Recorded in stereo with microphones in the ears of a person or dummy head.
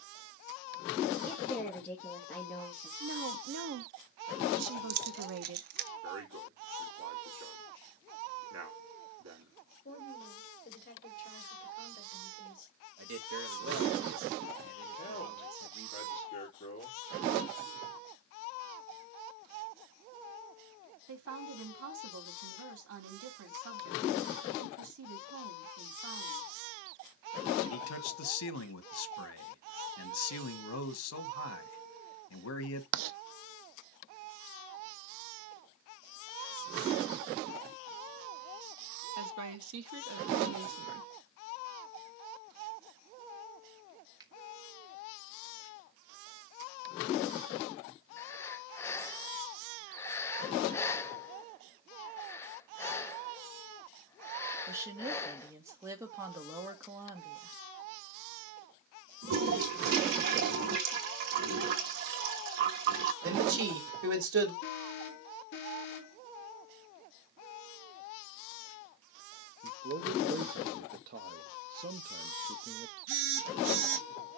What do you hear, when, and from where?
1.2 s a woman speaking: 5° left (ahead or behind), 2.5 m
3.0 s a woman speaking: 80° right, 1.1 m
4.6 s keys jangling: 50° right (ahead or behind), 0.6 m
6.0 s a man speaking: 80° right, 2.5 m
9.8 s a woman speaking: 40° left (ahead or behind), 3.5 m
13.0 s a man speaking: 75° right (ahead or behind), 1.8 m
14.9 s a man speaking: 35° left (ahead or behind), 3 m
21.1 s a woman speaking: 80° right, 2.5 m
27.6 s a man speaking: 80° left, 1.4 m
32.9 s writing: 75° right (ahead or behind), 0.6 m
39.2 s a woman speaking: 80° right, 1.1 m
44.2 s a finger snap: 20° right (ahead or behind), 1.3 m
48.2 s breathing: 10° left (ahead or behind), 0.6 m
54.7 s a woman speaking: 20° right (ahead or behind), 2.0 m
59.2 s a toilet flushing: 60° right (ahead or behind), 2.5 m
63.2 s a man speaking: 75° right (ahead or behind), 2.5 m
64.6 s an alarm: 60° left (ahead or behind), 3.5 m
69.6 s a man speaking: 50° right (ahead or behind), 0.8 m
73.1 s a phone buzzing: 75° right (ahead or behind), 1.6 m